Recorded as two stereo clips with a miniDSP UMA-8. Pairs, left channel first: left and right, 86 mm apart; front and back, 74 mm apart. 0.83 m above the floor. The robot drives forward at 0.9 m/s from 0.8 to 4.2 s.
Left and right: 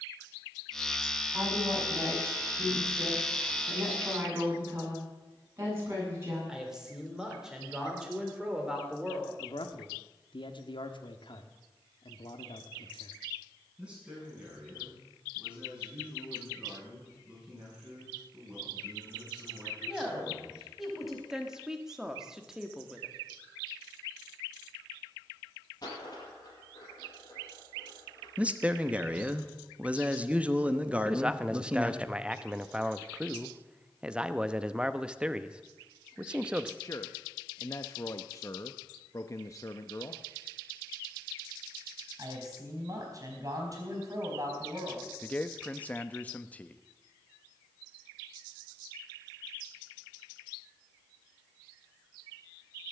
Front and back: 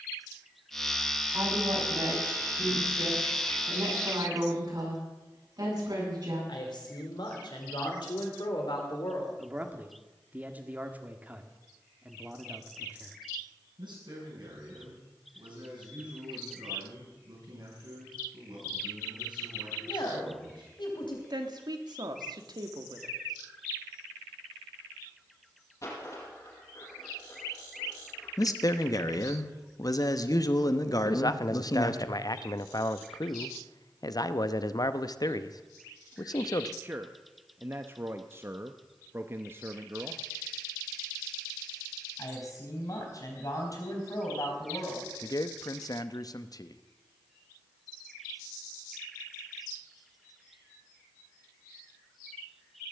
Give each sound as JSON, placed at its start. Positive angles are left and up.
{"t": 1.3, "sound": "a woman speaking", "azimuth_deg": -145, "distance_m": 7.0}
{"t": 6.5, "sound": "a man speaking", "azimuth_deg": -10, "distance_m": 3.5}
{"t": 9.4, "sound": "a man speaking", "azimuth_deg": 110, "distance_m": 1.4}
{"t": 13.8, "sound": "a man speaking", "azimuth_deg": -170, "distance_m": 7.0}
{"t": 19.8, "sound": "a woman speaking", "azimuth_deg": -5, "distance_m": 4.5}
{"t": 21.3, "sound": "a woman speaking", "azimuth_deg": -175, "distance_m": 1.7}
{"t": 25.8, "sound": "a dropped coin", "azimuth_deg": 45, "distance_m": 5.0}
{"t": 28.4, "sound": "a man speaking", "azimuth_deg": -20, "distance_m": 1.0}
{"t": 31.1, "sound": "a man speaking", "azimuth_deg": -15, "distance_m": 0.7}
{"t": 36.8, "sound": "a man speaking", "azimuth_deg": 130, "distance_m": 0.7}
{"t": 42.2, "sound": "a man speaking", "azimuth_deg": -40, "distance_m": 4.0}
{"t": 45.2, "sound": "a man speaking", "azimuth_deg": 20, "distance_m": 0.7}